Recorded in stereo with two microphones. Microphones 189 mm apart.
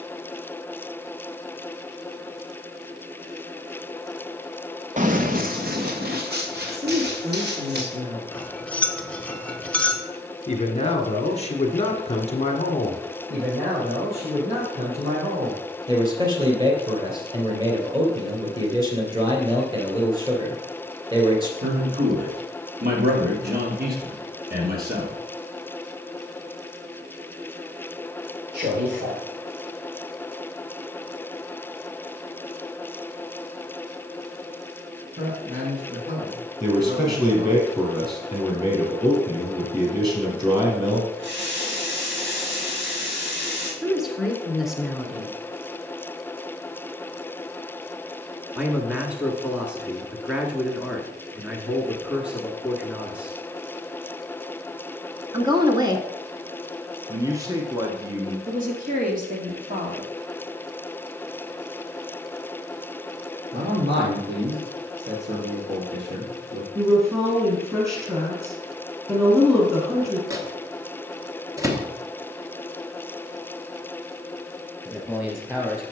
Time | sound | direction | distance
5.0 | running footsteps | 40° right (ahead or behind) | 0.8 m
6.8 | a woman speaking | 35° right (ahead or behind) | 2 m
8.3 | cutlery clinking | 5° left (ahead or behind) | 0.9 m
10.5 | a man speaking | 35° left (ahead or behind) | 1.4 m
13.3 | a man speaking | 35° right (ahead or behind) | 3.5 m
15.9 | a man speaking | 25° right (ahead or behind) | 2 m
21.6 | a man speaking | 55° right (ahead or behind) | 3 m
28.5 | a man speaking | 60° right (ahead or behind) | 5 m
35.2 | a man speaking | 40° right (ahead or behind) | 3 m
36.6 | a man speaking | 20° right (ahead or behind) | 3.5 m
41.2 | a running tap | 70° right (ahead or behind) | 3 m
43.8 | a woman speaking | centre (ahead or behind) | 1.1 m
48.5 | a man speaking | 5° right (ahead or behind) | 1.6 m
55.3 | a woman speaking | 20° right (ahead or behind) | 1.1 m
57.1 | a man speaking | 15° right (ahead or behind) | 1.0 m
58.5 | a woman speaking | 45° right (ahead or behind) | 2.5 m
63.5 | a man speaking | 65° right (ahead or behind) | 3.5 m
66.8 | a woman speaking | 15° right (ahead or behind) | 3 m
70.3 | a microwave | 15° right (ahead or behind) | 1.1 m
74.8 | a man speaking | 15° right (ahead or behind) | 3.5 m